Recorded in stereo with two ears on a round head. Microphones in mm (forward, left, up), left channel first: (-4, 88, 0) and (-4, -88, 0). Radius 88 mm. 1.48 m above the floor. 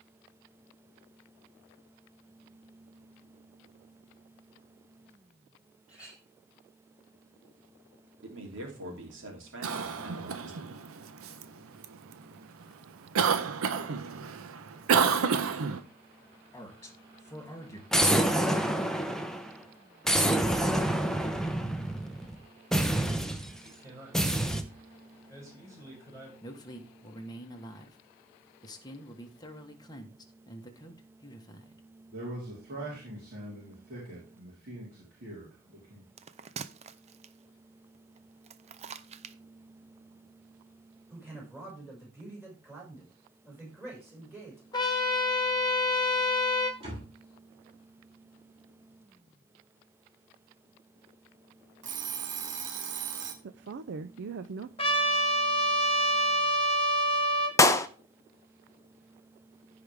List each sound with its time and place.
5.9 s a clink: 5° right (ahead or behind), 5 m
8.2 s a man speaking: 60° right (ahead or behind), 3 m
9.6 s a cough: 70° right (ahead or behind), 0.9 m
16.5 s a man speaking: 15° left (ahead or behind), 3 m
17.9 s an explosion: centre (ahead or behind), 0.8 m
23.6 s a man speaking: 15° right (ahead or behind), 8.5 m
26.4 s a man speaking: 20° left (ahead or behind), 1.3 m
32.1 s a man speaking: 50° right (ahead or behind), 4 m
36.2 s a bell: 30° right (ahead or behind), 0.6 m
41.1 s a man speaking: 10° right (ahead or behind), 6 m
44.7 s a trumpet: 20° left (ahead or behind), 1.6 m
46.8 s a door slam: 30° right (ahead or behind), 8.5 m
51.8 s an alarm clock: 60° right (ahead or behind), 1.8 m
53.4 s a woman speaking: 55° right (ahead or behind), 0.5 m
54.8 s a trumpet: 25° left (ahead or behind), 1.4 m
57.6 s a clap: 15° left (ahead or behind), 0.6 m